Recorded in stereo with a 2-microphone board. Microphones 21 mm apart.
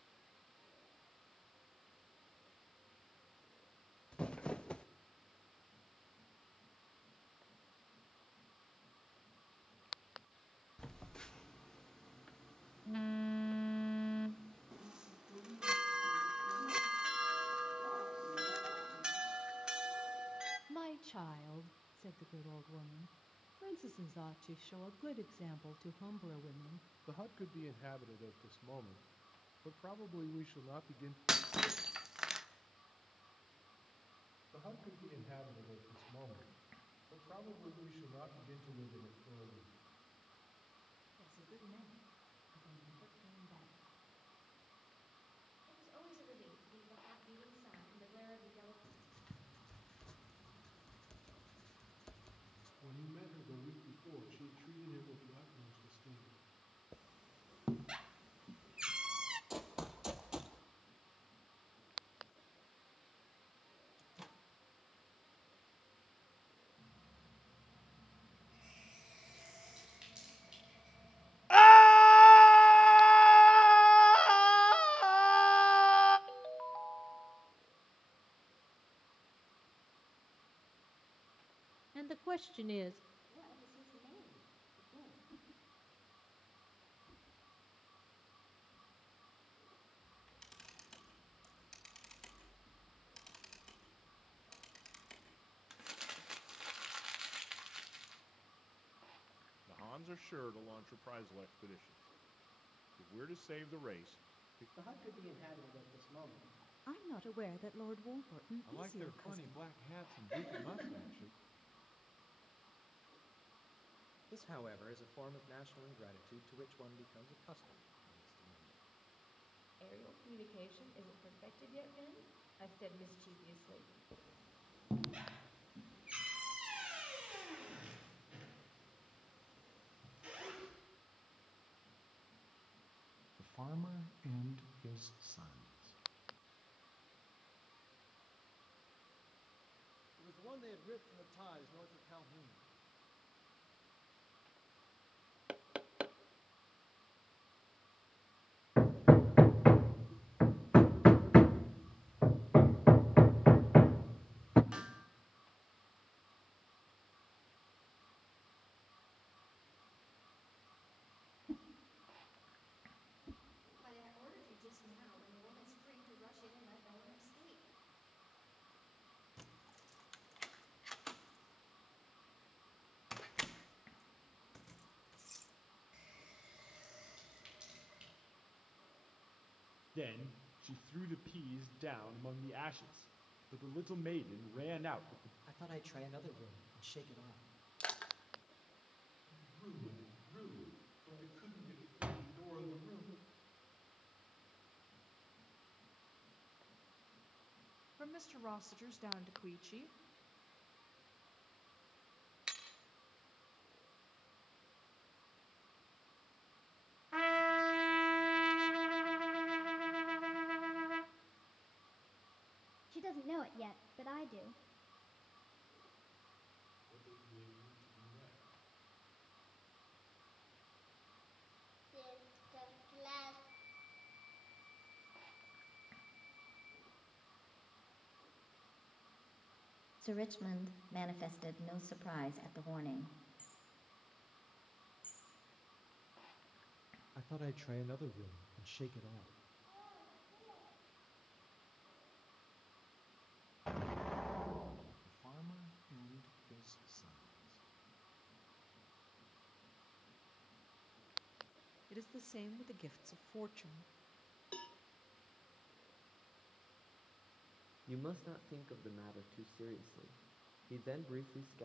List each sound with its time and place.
4.1 s crumpling: 60° left (ahead or behind), 0.7 m
10.8 s a phone buzzing: 40° left (ahead or behind), 1.2 m
14.7 s a chime: 35° right (ahead or behind), 1.5 m
20.7 s a woman speaking: 40° left (ahead or behind), 1.0 m
27.1 s a man speaking: 55° left (ahead or behind), 1.2 m
31.3 s breaking glass: 20° right (ahead or behind), 0.8 m
34.5 s a man speaking: 25° right (ahead or behind), 4.5 m
41.2 s a woman speaking: 60° right (ahead or behind), 5.5 m
45.7 s a woman speaking: 35° right (ahead or behind), 6.5 m
48.8 s writing: 25° left (ahead or behind), 1.7 m
52.8 s a man speaking: 70° right (ahead or behind), 5 m
56.9 s a squeak: 40° right (ahead or behind), 0.8 m
59.5 s running footsteps: 10° right (ahead or behind), 2 m; by 60.5 s 30° right (ahead or behind), 1.8 m
64.0 s a microwave: 15° right (ahead or behind), 0.8 m
66.8 s a running tap: 30° right (ahead or behind), 9.5 m
71.5 s a scream: 60° left (ahead or behind), 1.1 m
76.3 s a ringtone: 55° left (ahead or behind), 1.0 m
82.0 s a woman speaking: 20° right (ahead or behind), 0.5 m
83.3 s a woman speaking: 60° right (ahead or behind), 6 m
85.3 s a whoosh: 15° left (ahead or behind), 4 m
90.0 s a camera shutter: 25° left (ahead or behind), 6 m
95.7 s crumpling: 30° right (ahead or behind), 1.9 m
99.7 s a man speaking: 15° right (ahead or behind), 0.8 m
104.8 s a man speaking: 75° right (ahead or behind), 5 m
106.9 s a woman speaking: 70° left (ahead or behind), 0.8 m
108.7 s a man speaking: 65° left (ahead or behind), 1.3 m
110.3 s a giggle: 25° left (ahead or behind), 8 m
114.3 s a man speaking: 20° left (ahead or behind), 1.3 m
119.8 s a woman speaking: 75° left (ahead or behind), 2.5 m
124.1 s a squeak: 55° right (ahead or behind), 6 m
130.4 s a sneeze: 70° right (ahead or behind), 6 m
133.4 s a woman speaking: 75° right (ahead or behind), 1.4 m
140.2 s a man speaking: 15° left (ahead or behind), 2.5 m
145.5 s knocking: 55° right (ahead or behind), 0.5 m
148.8 s hammering: 45° left (ahead or behind), 0.7 m
154.7 s a snare drum: 50° right (ahead or behind), 1.7 m
161.5 s a whoosh: 40° right (ahead or behind), 2.5 m
163.8 s a woman speaking: 5° right (ahead or behind), 7 m
169.4 s keys jangling: 10° left (ahead or behind), 0.7 m
175.9 s a running tap: 40° right (ahead or behind), 6.5 m
179.9 s a man speaking: 75° right (ahead or behind), 1.7 m
185.5 s a man speaking: 5° right (ahead or behind), 2.5 m
187.8 s crushing: 75° left (ahead or behind), 1.5 m
189.3 s a man speaking: 20° left (ahead or behind), 8.5 m
192.0 s a door slam: 70° right (ahead or behind), 1.0 m
198.0 s a woman speaking: 5° right (ahead or behind), 1.5 m
202.5 s breaking glass: 30° right (ahead or behind), 3 m
207.1 s a trumpet: 30° right (ahead or behind), 0.7 m
212.9 s a woman speaking: 5° left (ahead or behind), 0.8 m
216.9 s a man speaking: 30° left (ahead or behind), 6 m
221.9 s singing: 55° right (ahead or behind), 4 m
223.5 s a flute: 55° right (ahead or behind), 7 m
230.0 s a woman speaking: 75° left (ahead or behind), 2 m
233.4 s hammering: 55° right (ahead or behind), 6 m
237.2 s a man speaking: 10° right (ahead or behind), 1.0 m
239.6 s a child speaking: 85° right, 7 m
243.7 s an explosion: 20° left (ahead or behind), 1.6 m
245.1 s a woman speaking: 40° left (ahead or behind), 1.4 m
251.9 s a woman speaking: 35° left (ahead or behind), 0.9 m
254.5 s a cowbell: 75° left (ahead or behind), 0.7 m
257.9 s a man speaking: 80° right, 1.5 m